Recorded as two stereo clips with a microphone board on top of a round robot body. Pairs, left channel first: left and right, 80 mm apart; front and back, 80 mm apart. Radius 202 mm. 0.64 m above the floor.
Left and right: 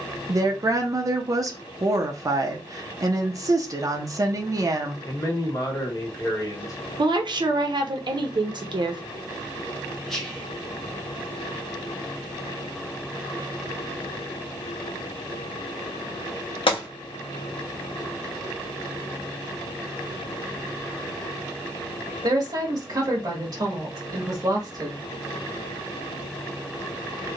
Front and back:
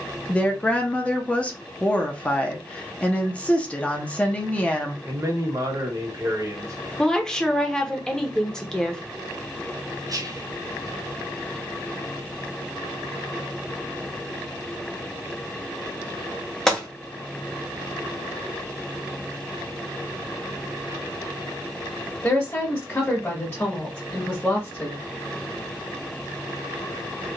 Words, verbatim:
Their grandmother was horrified and insisted on sending the animal. In many modern apiarians. Well, I'm sure I haven't anything to give. Their side was covered by the tumult and was lost to them.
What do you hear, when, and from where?
0.3 s a woman speaking: 70° right, 0.9 m
5.0 s a man speaking: 130° left, 1.4 m
7.0 s a woman speaking: 80° right, 1.0 m
10.1 s whispering: 175° left, 0.8 m
16.7 s a gunshot: 85° left, 1.1 m
22.2 s a woman speaking: 65° right, 1.5 m